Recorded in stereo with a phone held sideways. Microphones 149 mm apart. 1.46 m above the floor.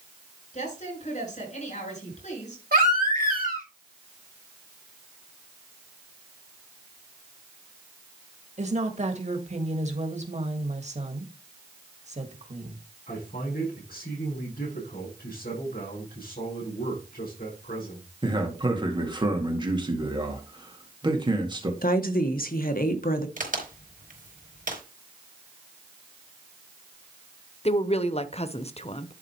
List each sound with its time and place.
0.5 s a woman speaking: 55° left (ahead or behind), 7.5 m
2.7 s a baby crying: 85° right, 3.5 m
8.6 s a woman speaking: 50° right (ahead or behind), 1.7 m
13.1 s a man speaking: 75° left (ahead or behind), 6 m
18.2 s a man speaking: 30° right (ahead or behind), 2.0 m
21.8 s a woman speaking: 75° left (ahead or behind), 1.3 m
23.4 s a crack: 65° right (ahead or behind), 4.5 m
27.6 s a woman speaking: 45° left (ahead or behind), 0.8 m